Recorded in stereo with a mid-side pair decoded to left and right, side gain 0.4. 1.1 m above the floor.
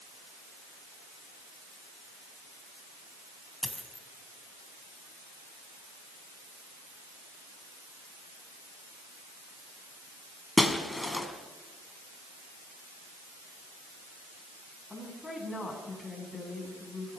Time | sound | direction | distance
3.6 | a dropped coin | straight ahead | 3.5 m
10.6 | breaking glass | 25° left | 3.5 m
14.9 | a woman speaking | 30° left | 8 m